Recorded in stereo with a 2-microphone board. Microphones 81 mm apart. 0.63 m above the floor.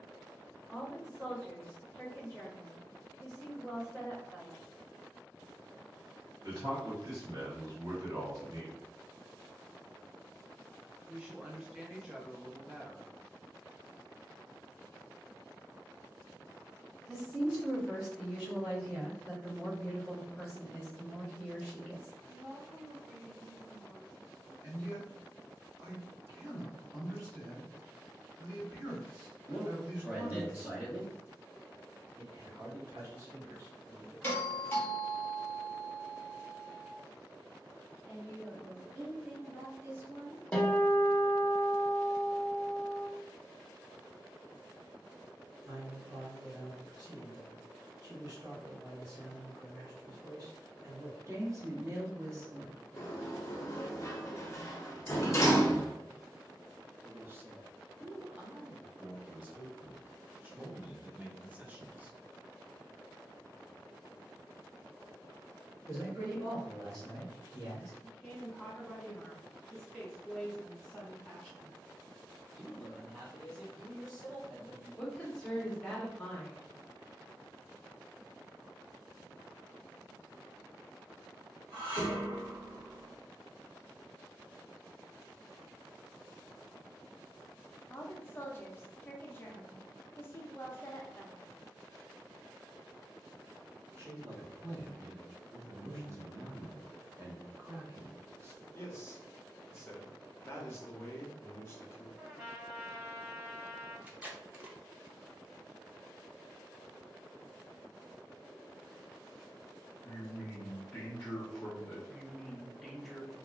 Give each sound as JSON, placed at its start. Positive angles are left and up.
{"t": 0.7, "sound": "a woman speaking", "side_deg": -45, "distance_m": 1.6}
{"t": 6.4, "sound": "a man speaking", "side_deg": -50, "distance_m": 1.5}
{"t": 11.1, "sound": "a woman speaking", "side_deg": -10, "distance_m": 0.6}
{"t": 17.1, "sound": "a woman speaking", "side_deg": -10, "distance_m": 1.1}
{"t": 22.2, "sound": "a woman speaking", "side_deg": -20, "distance_m": 1.4}
{"t": 24.6, "sound": "a man speaking", "side_deg": -50, "distance_m": 1.3}
{"t": 29.5, "sound": "a man speaking", "side_deg": -20, "distance_m": 1.0}
{"t": 32.2, "sound": "a man speaking", "side_deg": -50, "distance_m": 1.1}
{"t": 34.2, "sound": "a doorbell", "side_deg": 25, "distance_m": 1.1}
{"t": 38.0, "sound": "a woman speaking", "side_deg": -20, "distance_m": 1.1}
{"t": 40.5, "sound": "a guitar", "side_deg": 20, "distance_m": 0.7}
{"t": 45.6, "sound": "a man speaking", "side_deg": -50, "distance_m": 1.5}
{"t": 51.3, "sound": "a woman speaking", "side_deg": -40, "distance_m": 0.8}
{"t": 53.0, "sound": "a sliding door", "side_deg": 40, "distance_m": 0.6}
{"t": 57.0, "sound": "a man speaking", "side_deg": -25, "distance_m": 0.6}
{"t": 59.0, "sound": "a man speaking", "side_deg": -20, "distance_m": 0.7}
{"t": 65.9, "sound": "a man speaking", "side_deg": -45, "distance_m": 1.4}
{"t": 68.0, "sound": "a woman speaking", "side_deg": 5, "distance_m": 1.6}
{"t": 72.5, "sound": "a man speaking", "side_deg": -35, "distance_m": 1.2}
{"t": 75.0, "sound": "a woman speaking", "side_deg": 10, "distance_m": 0.8}
{"t": 81.7, "sound": "dishes clattering", "side_deg": -75, "distance_m": 1.0}
{"t": 87.9, "sound": "a woman speaking", "side_deg": 30, "distance_m": 0.6}
{"t": 94.0, "sound": "a man speaking", "side_deg": -35, "distance_m": 0.8}
{"t": 98.7, "sound": "a man speaking", "side_deg": 35, "distance_m": 0.7}
{"t": 102.2, "sound": "a trumpet", "side_deg": -15, "distance_m": 1.3}
{"t": 104.1, "sound": "tape being pulled", "side_deg": -20, "distance_m": 0.5}
{"t": 110.0, "sound": "a man speaking", "side_deg": 10, "distance_m": 0.6}
{"t": 112.1, "sound": "a man speaking", "side_deg": 0, "distance_m": 0.6}